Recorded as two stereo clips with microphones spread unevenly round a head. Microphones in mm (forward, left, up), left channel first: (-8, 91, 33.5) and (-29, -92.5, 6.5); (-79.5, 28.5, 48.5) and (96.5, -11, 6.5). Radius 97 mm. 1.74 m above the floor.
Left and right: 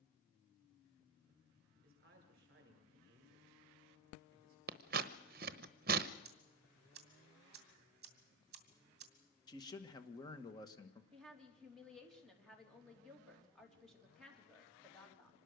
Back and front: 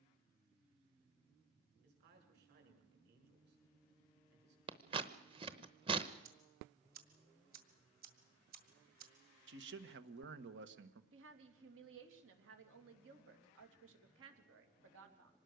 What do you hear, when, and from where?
1.8 s a man speaking: 50° right, 8 m
4.7 s scissors: 80° right, 0.9 m
6.2 s ticking: 55° right, 2.5 m
9.5 s a man speaking: 15° left, 1.6 m
11.1 s a woman speaking: 5° right, 3.5 m